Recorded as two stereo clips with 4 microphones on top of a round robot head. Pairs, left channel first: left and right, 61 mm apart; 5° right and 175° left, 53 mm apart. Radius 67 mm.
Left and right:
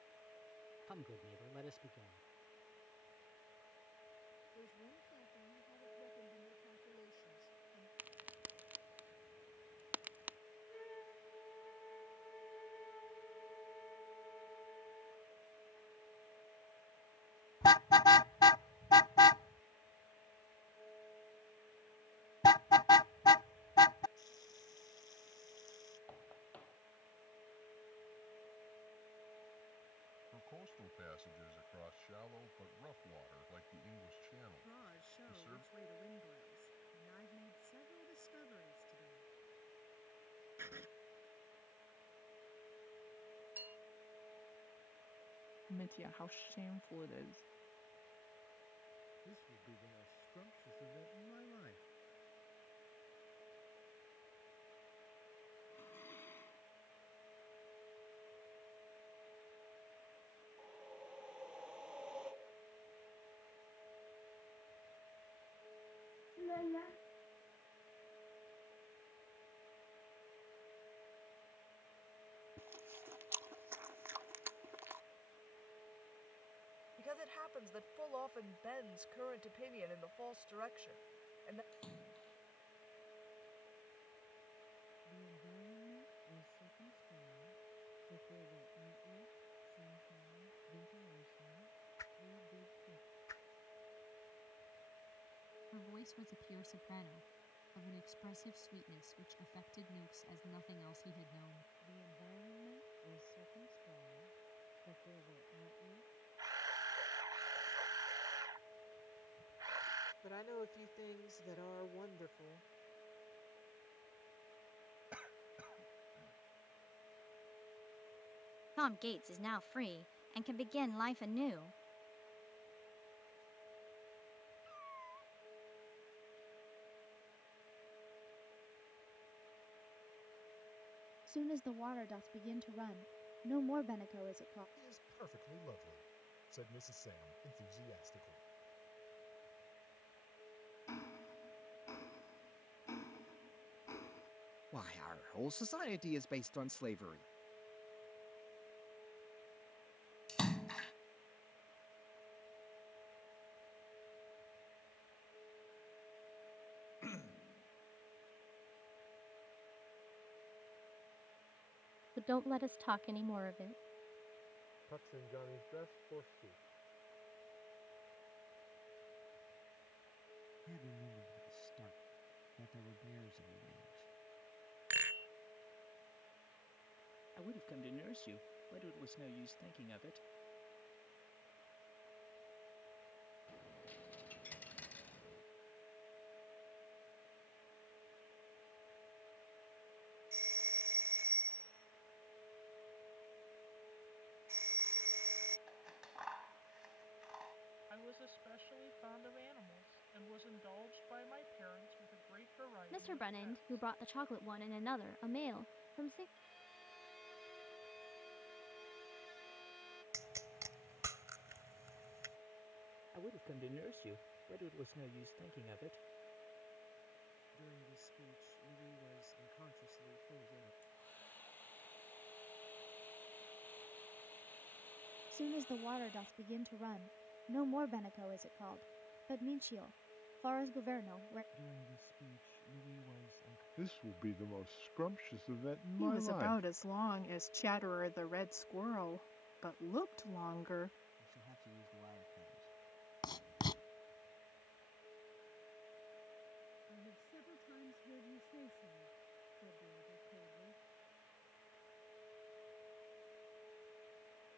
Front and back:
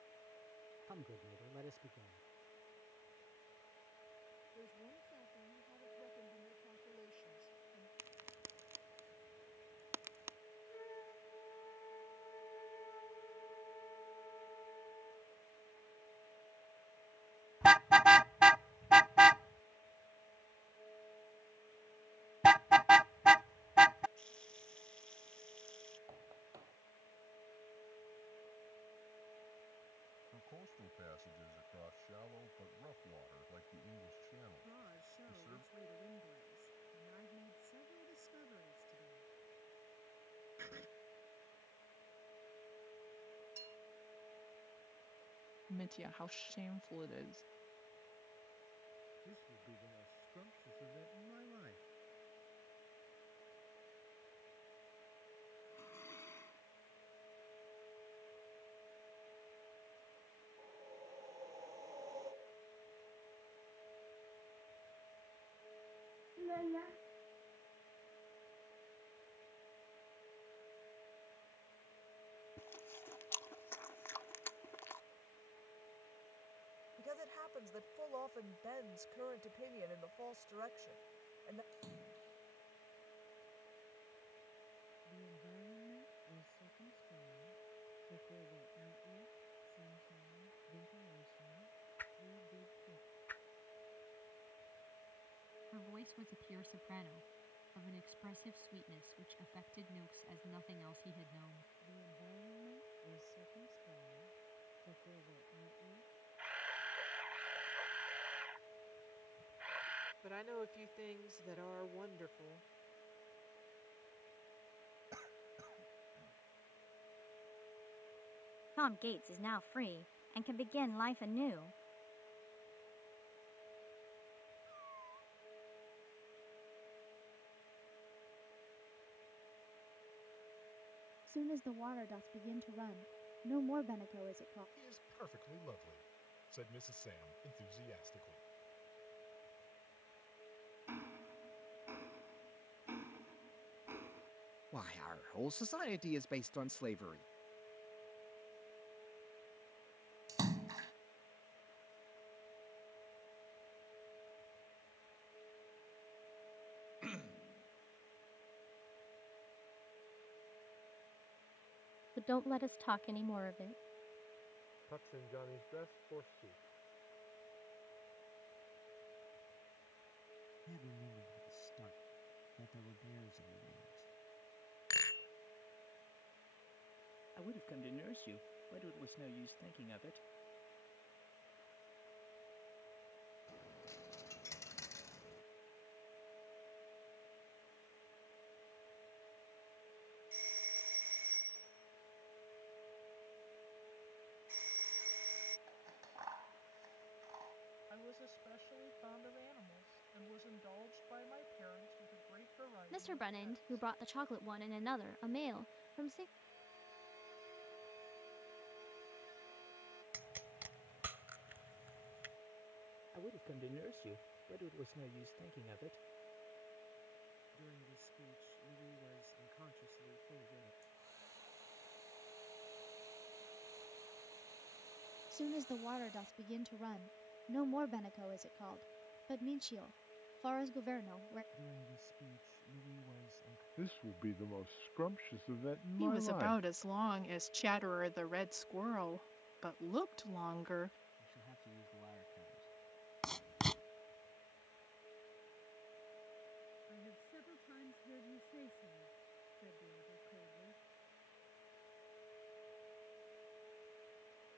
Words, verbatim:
Come, good neighbor, let us begin. There's one factor you haven't reckoned in your calculations. For coastal passages across shallow but rough water like the English Channel, Claws show which way the wind blows, and I've made several discoveries today. Mitya, how shameful it is. This will be the most scrumptious event in my life. Lala. Because it happens that Full often bends current opinion in the false direction, and that the environment is circumscribed, but there were outlets, sunshine, ventilation, three big things. Her voice was a pure soprano, of an expressive sweetness which affected Nooks as nothing else he had known. The environment was circumscribed, but there were outlets. But I know a few things that are wonderful. Tom Gates is now free and can begin life anew. Soon as the water doth begin to run, no more Beneco is it called. He is perfectly lovely, said Missus Sam enthusiastically. Why, our whole society is based on slavery. But don't let us talk any more of it. Tucks in Johnny's dress for speech. I had remembered at the start that there were bears in the woods. I would have come to nurse you, but it was no use thinking of it. I was especially fond of animals, and was indulged by my parents with a great variety. Mister Brennand, who brought the chocolate one and another, a male, from Sing. I would have come to nurse you, but it was no use thinking of it. During this speech, Louis was unconsciously folded up. Soon as the water doth begin to run, no more Beneco is it called, but Mincio, Faras Governo, where... During this speech, Louis was unconscious. This will be the most scrumptious event in my life. He was about as long as Chatterer the Red Squirrel, but looked longer. We shall have to use the wire cutters. I have several times heard you say so, said the elder coldly.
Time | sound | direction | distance
0.9 | a man speaking | 170° right | ?
4.5 | a woman speaking | 100° left | ?
8.0 | a crack | 150° right | ?
10.7 | a flute | 15° left | ?
17.6 | a car horn | 100° left | ?
24.2 | a running tap | 65° left | ?
26.1 | knocking | 155° left | ?
30.3 | a man speaking | 165° right | ?
34.6 | a woman speaking | 170° left | ?
40.6 | writing | 140° right | ?
43.6 | a bell | 150° right | ?
45.7 | a woman speaking | 65° left | ?
49.2 | a man speaking | 135° left | ?
55.7 | dishes clattering | 30° left | ?
60.6 | a whoosh | 165° right | ?
66.4 | a child speaking | 130° left | ?
72.6 | chewing | 45° right | ?
77.0 | a woman speaking | 160° right | ?
81.7 | a splash | 165° left | ?
85.0 | a woman speaking | 70° left | ?
92.0 | a whoosh | 45° left | ?
95.7 | a woman speaking | 115° left | ?
101.8 | a woman speaking | 160° left | ?
106.4 | a camera shutter | 115° right | ?
110.2 | a woman speaking | 105° left | ?
115.1 | a cough | 160° right | ?
118.8 | a woman speaking | 5° left | ?
124.7 | a cat meowing | 170° right | ?
131.3 | a woman speaking | 160° right | ?
134.8 | a man speaking | 60° left | ?
140.9 | ticking | 130° left | ?
144.7 | a man speaking | 35° left | ?
150.3 | a splash | 170° left | ?
157.0 | throat clearing | 100° left | ?
162.2 | a woman speaking | 45° right | ?
164.9 | a man speaking | 35° left | ?
170.7 | a man speaking | 10° left | ?
174.9 | a rattle | 30° right | ?
177.4 | a man speaking | 25° left | ?
183.5 | a dropped coin | 20° left | ?
190.3 | a doorbell | 135° right | ?
195.7 | scissors | 170° right | ?
197.9 | a woman speaking | 150° right | ?
202.9 | a woman speaking | 95° left | ?
206.4 | a violin | 175° left | ?
210.1 | a pop | 130° right | ?
213.1 | a man speaking | 140° right | ?
217.5 | a woman speaking | 125° left | ?
220.8 | a hair dryer | 150° left | ?
225.3 | a woman speaking | 115° right | ?
231.5 | a woman speaking | 145° left | ?
233.8 | a man speaking | 20° left | ?
236.0 | a woman speaking | 85° left | ?
241.2 | a man speaking | 110° right | ?
243.2 | writing | 75° left | ?
246.9 | a woman speaking | 45° left | ?